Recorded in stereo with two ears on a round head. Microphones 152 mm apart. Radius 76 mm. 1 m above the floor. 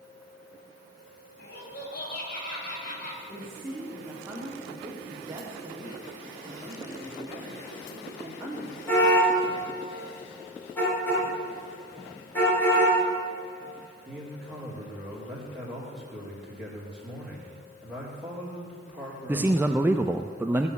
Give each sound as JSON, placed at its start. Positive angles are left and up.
{"t": 1.4, "sound": "laughter", "side_deg": 60, "distance_m": 5.5}
{"t": 3.3, "sound": "a woman speaking", "side_deg": -15, "distance_m": 2.5}
{"t": 8.9, "sound": "a car horn", "side_deg": 10, "distance_m": 7.0}
{"t": 14.1, "sound": "a man speaking", "side_deg": -5, "distance_m": 3.5}
{"t": 19.3, "sound": "a man speaking", "side_deg": -10, "distance_m": 0.6}